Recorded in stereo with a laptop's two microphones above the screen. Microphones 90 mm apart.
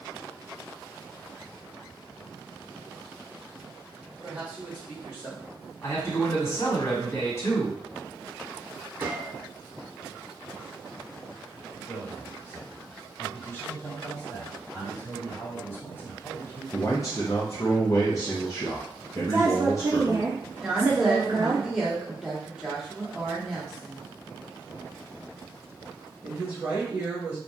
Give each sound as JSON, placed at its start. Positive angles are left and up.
{"t": 4.2, "sound": "a man speaking", "side_deg": -15, "distance_m": 1.3}
{"t": 5.8, "sound": "a man speaking", "side_deg": 30, "distance_m": 2.0}
{"t": 9.0, "sound": "a gunshot", "side_deg": -25, "distance_m": 0.9}
{"t": 11.9, "sound": "a man speaking", "side_deg": 25, "distance_m": 2.0}
{"t": 16.7, "sound": "a man speaking", "side_deg": 35, "distance_m": 0.6}
{"t": 19.2, "sound": "a woman speaking", "side_deg": -35, "distance_m": 1.3}
{"t": 20.6, "sound": "a woman speaking", "side_deg": -5, "distance_m": 1.3}
{"t": 26.2, "sound": "a woman speaking", "side_deg": -25, "distance_m": 0.8}